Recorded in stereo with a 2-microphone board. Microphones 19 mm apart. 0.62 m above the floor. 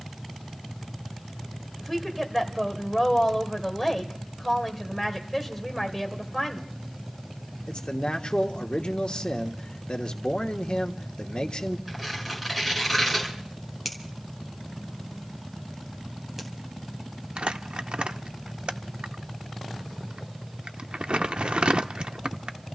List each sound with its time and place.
1.8 s a woman speaking: 10° left (ahead or behind), 3 m
7.7 s a man speaking: 60° left (ahead or behind), 1.4 m
11.9 s tearing paper: centre (ahead or behind), 5.5 m
13.8 s a finger snap: 5° right (ahead or behind), 3 m
17.4 s crumpling: 75° right (ahead or behind), 0.6 m